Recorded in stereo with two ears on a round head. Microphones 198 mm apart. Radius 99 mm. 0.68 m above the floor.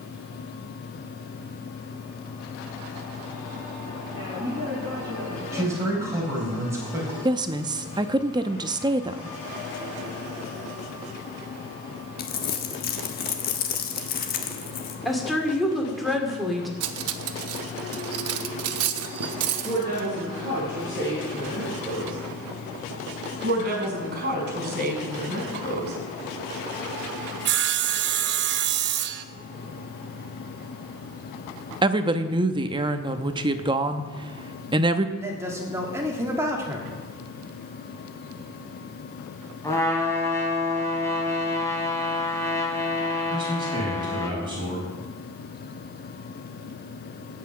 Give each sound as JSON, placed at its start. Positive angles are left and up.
{"t": 4.1, "sound": "a woman speaking", "side_deg": -20, "distance_m": 8.0}
{"t": 5.5, "sound": "a man speaking", "side_deg": -15, "distance_m": 4.5}
{"t": 7.2, "sound": "a woman speaking", "side_deg": -20, "distance_m": 0.6}
{"t": 12.2, "sound": "crumpling", "side_deg": 45, "distance_m": 1.4}
{"t": 15.1, "sound": "a woman speaking", "side_deg": 0, "distance_m": 2.5}
{"t": 16.8, "sound": "cutlery clinking", "side_deg": -70, "distance_m": 0.8}
{"t": 19.6, "sound": "a woman speaking", "side_deg": -20, "distance_m": 7.0}
{"t": 23.4, "sound": "a woman speaking", "side_deg": -40, "distance_m": 5.0}
{"t": 27.4, "sound": "sawing", "side_deg": -50, "distance_m": 0.6}
{"t": 31.8, "sound": "a woman speaking", "side_deg": -20, "distance_m": 0.7}
{"t": 35.2, "sound": "a man speaking", "side_deg": -10, "distance_m": 1.8}
{"t": 39.6, "sound": "a trumpet", "side_deg": 15, "distance_m": 2.5}
{"t": 43.3, "sound": "a man speaking", "side_deg": -20, "distance_m": 5.0}